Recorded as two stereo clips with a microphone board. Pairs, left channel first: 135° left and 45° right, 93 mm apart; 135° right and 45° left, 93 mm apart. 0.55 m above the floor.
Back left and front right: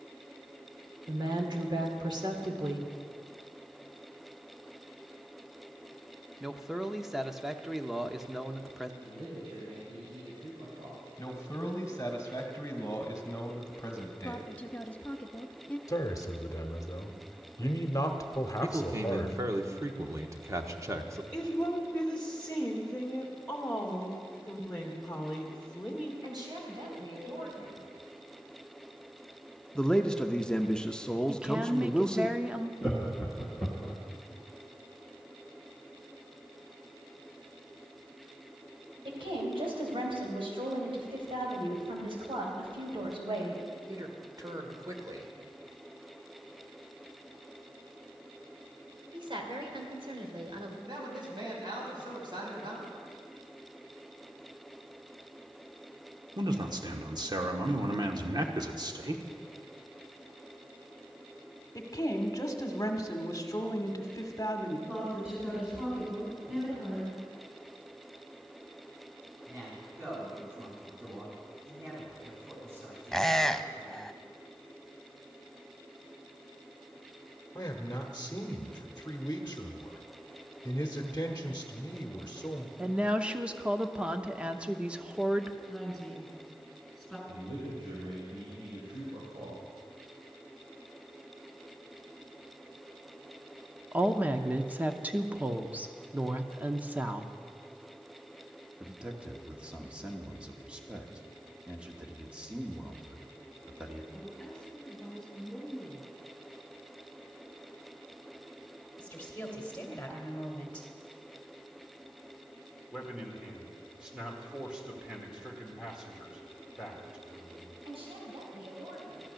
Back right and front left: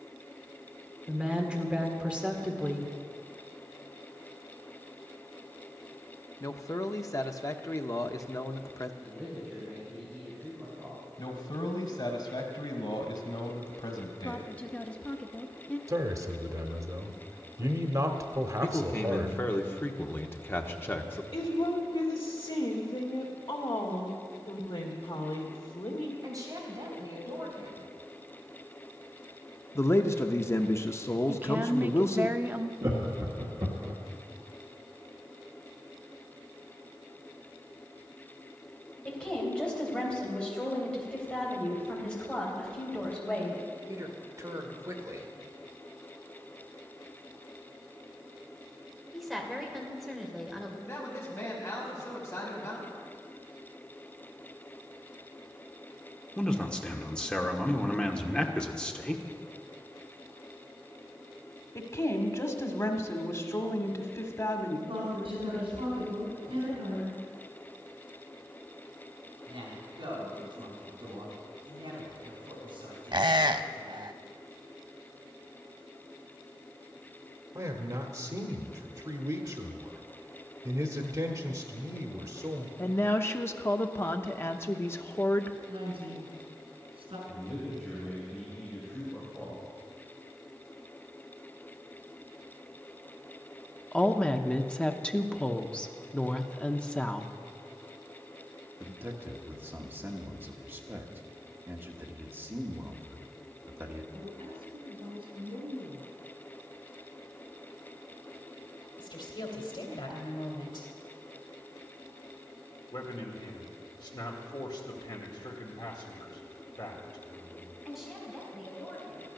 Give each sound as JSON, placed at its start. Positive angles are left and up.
{"t": 1.1, "sound": "a woman speaking", "azimuth_deg": -30, "distance_m": 1.8}
{"t": 6.4, "sound": "a man speaking", "azimuth_deg": -130, "distance_m": 0.7}
{"t": 9.0, "sound": "a man speaking", "azimuth_deg": -25, "distance_m": 3.5}
{"t": 11.2, "sound": "a man speaking", "azimuth_deg": -165, "distance_m": 2.0}
{"t": 14.2, "sound": "a woman speaking", "azimuth_deg": 180, "distance_m": 0.7}
{"t": 15.9, "sound": "a man speaking", "azimuth_deg": 90, "distance_m": 1.0}
{"t": 18.6, "sound": "a man speaking", "azimuth_deg": -80, "distance_m": 1.0}
{"t": 21.3, "sound": "a woman speaking", "azimuth_deg": -145, "distance_m": 1.8}
{"t": 26.2, "sound": "a woman speaking", "azimuth_deg": -5, "distance_m": 4.0}
{"t": 29.8, "sound": "a man speaking", "azimuth_deg": -150, "distance_m": 0.6}
{"t": 31.3, "sound": "a woman speaking", "azimuth_deg": 20, "distance_m": 0.7}
{"t": 32.8, "sound": "laughter", "azimuth_deg": 35, "distance_m": 1.2}
{"t": 39.0, "sound": "a woman speaking", "azimuth_deg": -60, "distance_m": 3.5}
{"t": 43.9, "sound": "a man speaking", "azimuth_deg": 0, "distance_m": 1.8}
{"t": 49.1, "sound": "a woman speaking", "azimuth_deg": -50, "distance_m": 2.0}
{"t": 50.9, "sound": "a man speaking", "azimuth_deg": -75, "distance_m": 4.5}
{"t": 56.4, "sound": "a man speaking", "azimuth_deg": -60, "distance_m": 1.2}
{"t": 61.8, "sound": "a woman speaking", "azimuth_deg": 180, "distance_m": 1.5}
{"t": 64.9, "sound": "a woman speaking", "azimuth_deg": 35, "distance_m": 3.5}
{"t": 69.5, "sound": "a man speaking", "azimuth_deg": 20, "distance_m": 6.0}
{"t": 73.1, "sound": "a squeak", "azimuth_deg": 50, "distance_m": 0.5}
{"t": 77.5, "sound": "a man speaking", "azimuth_deg": 75, "distance_m": 1.1}
{"t": 82.8, "sound": "a woman speaking", "azimuth_deg": -110, "distance_m": 0.7}
{"t": 85.7, "sound": "a woman speaking", "azimuth_deg": 40, "distance_m": 6.0}
{"t": 87.3, "sound": "a man speaking", "azimuth_deg": -50, "distance_m": 3.0}
{"t": 93.9, "sound": "a woman speaking", "azimuth_deg": -80, "distance_m": 0.7}
{"t": 98.8, "sound": "a man speaking", "azimuth_deg": 20, "distance_m": 1.2}
{"t": 104.1, "sound": "a woman speaking", "azimuth_deg": 50, "distance_m": 4.0}
{"t": 109.0, "sound": "a woman speaking", "azimuth_deg": -155, "distance_m": 2.5}
{"t": 112.9, "sound": "a man speaking", "azimuth_deg": -120, "distance_m": 1.9}
{"t": 117.8, "sound": "a woman speaking", "azimuth_deg": -45, "distance_m": 3.5}